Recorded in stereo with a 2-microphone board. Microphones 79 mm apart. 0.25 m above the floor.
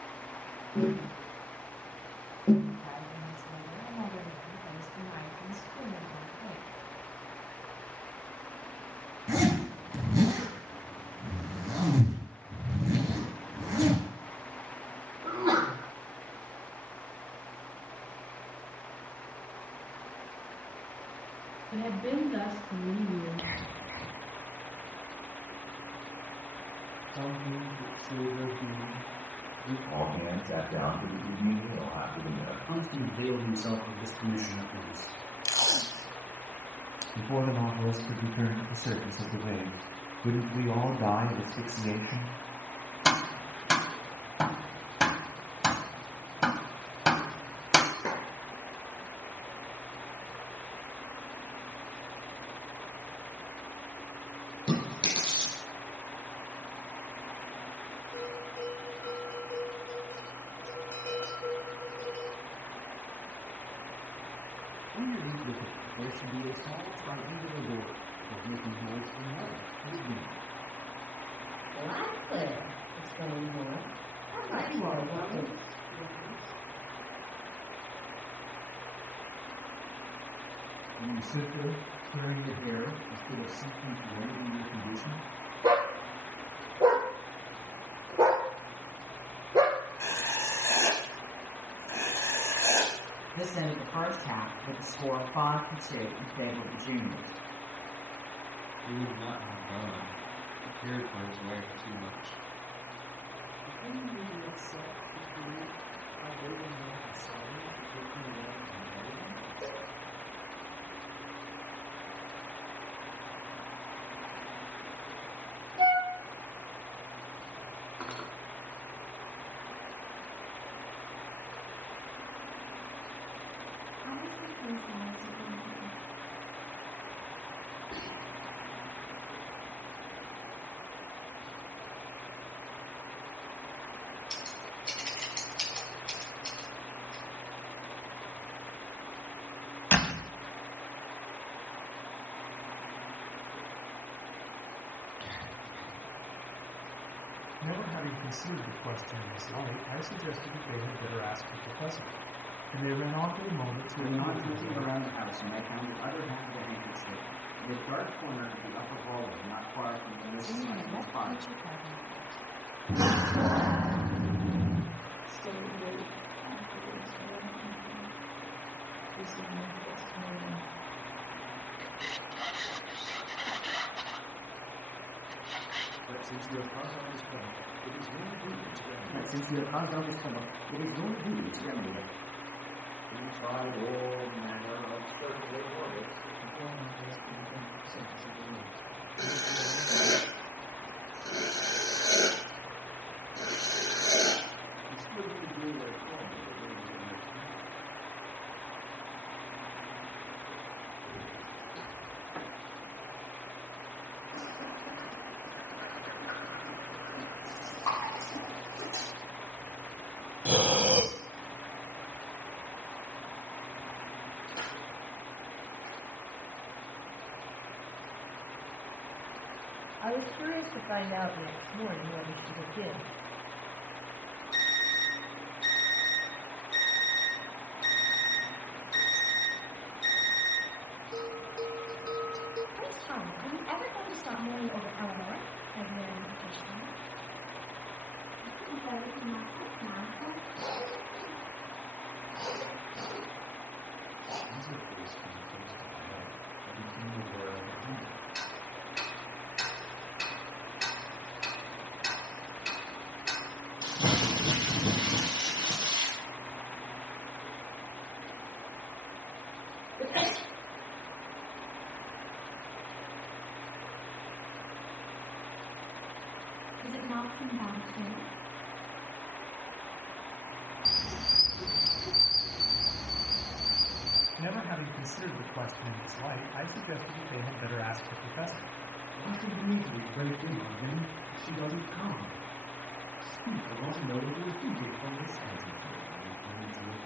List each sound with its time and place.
0.8 s tapping: 50° left (ahead or behind), 5 m
2.8 s a woman speaking: 40° left (ahead or behind), 1.8 m
9.3 s a zipper: 45° right (ahead or behind), 4.5 m
15.2 s a sneeze: 60° right (ahead or behind), 2.5 m
21.7 s a woman speaking: 5° left (ahead or behind), 3 m
23.2 s whispering: 25° left (ahead or behind), 1.6 m
27.1 s a man speaking: 20° right (ahead or behind), 1.2 m
29.9 s a man speaking: 55° left (ahead or behind), 6.5 m
32.6 s a man speaking: 35° left (ahead or behind), 3 m
35.5 s tape being pulled: 45° left (ahead or behind), 0.6 m
37.1 s a man speaking: 40° left (ahead or behind), 1.3 m
43.0 s tapping: 5° left (ahead or behind), 0.9 m
48.0 s a clap: 45° left (ahead or behind), 3.5 m
54.7 s chewing: 70° left (ahead or behind), 4.5 m
58.1 s a bell: 25° left (ahead or behind), 1.8 m
64.9 s a man speaking: 45° right (ahead or behind), 1.4 m
71.8 s a woman speaking: 45° right (ahead or behind), 4 m
74.5 s a woman speaking: 20° right (ahead or behind), 2.5 m
81.0 s a man speaking: 50° left (ahead or behind), 3 m
85.6 s a dog barking: 55° right (ahead or behind), 1.4 m
90.0 s writing: 35° left (ahead or behind), 1.5 m
93.3 s a woman speaking: 40° left (ahead or behind), 2.5 m
98.8 s a man speaking: 5° right (ahead or behind), 1.8 m
103.7 s a man speaking: 35° left (ahead or behind), 1.9 m
109.6 s a cowbell: 40° left (ahead or behind), 5 m
115.8 s a flute: 85° right, 1.0 m
118.0 s cutlery clinking: 15° right (ahead or behind), 1.2 m
124.0 s a woman speaking: 30° left (ahead or behind), 4 m
127.9 s whispering: 75° left (ahead or behind), 5.5 m
134.3 s scissors: 10° left (ahead or behind), 2.5 m
139.9 s a door slam: 20° left (ahead or behind), 1.3 m
144.9 s whispering: 15° right (ahead or behind), 2 m
147.6 s a man speaking: 50° left (ahead or behind), 1.4 m
154.0 s a man speaking: 50° left (ahead or behind), 2 m
160.4 s a woman speaking: 5° right (ahead or behind), 1.3 m
162.9 s a door slam: 55° right (ahead or behind), 2.5 m
165.3 s a woman speaking: 50° left (ahead or behind), 6.5 m
171.8 s a squeak: 5° right (ahead or behind), 0.8 m
176.1 s a man speaking: 5° left (ahead or behind), 2.5 m
179.1 s a man speaking: 30° left (ahead or behind), 1.4 m
183.1 s a man speaking: 65° left (ahead or behind), 5.5 m
186.4 s a man speaking: 70° left (ahead or behind), 5.5 m
189.2 s writing: 55° left (ahead or behind), 1.3 m
194.9 s a man speaking: 60° right (ahead or behind), 2.5 m
201.1 s footsteps: 10° left (ahead or behind), 2.5 m; by 202.9 s 20° left (ahead or behind), 3.5 m
204.3 s breathing: 50° left (ahead or behind), 6.5 m
210.4 s breathing: 20° right (ahead or behind), 0.5 m
214.5 s crushing: 65° left (ahead or behind), 4 m
220.0 s a woman speaking: 25° right (ahead or behind), 1.0 m
224.5 s an alarm: 60° left (ahead or behind), 5.5 m
231.1 s a bell: 60° right (ahead or behind), 0.8 m
232.8 s a woman speaking: 15° right (ahead or behind), 1.6 m
238.4 s a woman speaking: 45° left (ahead or behind), 2.5 m
240.6 s a cough: 65° left (ahead or behind), 3.5 m
244.5 s a man speaking: 55° left (ahead or behind), 5.5 m
248.3 s ticking: 10° left (ahead or behind), 3.5 m
253.8 s crumpling: 70° left (ahead or behind), 2.5 m
260.0 s a sneeze: 20° left (ahead or behind), 4.5 m
266.8 s a woman speaking: 15° right (ahead or behind), 2 m
270.9 s a squeak: 5° left (ahead or behind), 0.5 m
274.4 s a man speaking: 35° left (ahead or behind), 1.2 m
279.2 s a man speaking: 70° left (ahead or behind), 3.5 m
285.0 s a man speaking: 35° right (ahead or behind), 1.5 m